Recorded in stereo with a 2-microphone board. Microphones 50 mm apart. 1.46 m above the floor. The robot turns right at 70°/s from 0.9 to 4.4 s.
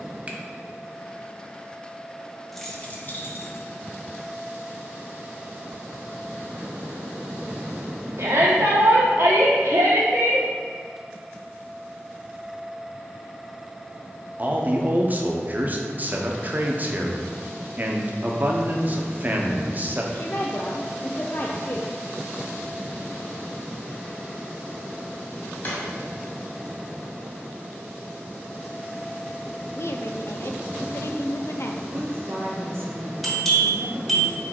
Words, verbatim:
All the old soldiers set up trades here, and abundance of families settled. Ginevra is the type too. We have decided to put in the Netflix gardens.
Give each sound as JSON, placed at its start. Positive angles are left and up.
{"t": 0.3, "sound": "a finger snap", "side_deg": -30, "distance_m": 0.8}
{"t": 2.5, "sound": "keys jangling", "azimuth_deg": 5, "distance_m": 1.0}
{"t": 8.2, "sound": "a shout", "side_deg": -70, "distance_m": 1.0}
{"t": 14.4, "sound": "a man speaking", "side_deg": -35, "distance_m": 0.9}
{"t": 20.1, "sound": "a woman speaking", "side_deg": 45, "distance_m": 0.5}
{"t": 25.6, "sound": "a drawer", "side_deg": 35, "distance_m": 2.0}
{"t": 29.7, "sound": "a woman speaking", "side_deg": 65, "distance_m": 0.6}
{"t": 31.9, "sound": "a woman speaking", "side_deg": -60, "distance_m": 1.4}
{"t": 33.2, "sound": "a bell", "side_deg": 5, "distance_m": 2.0}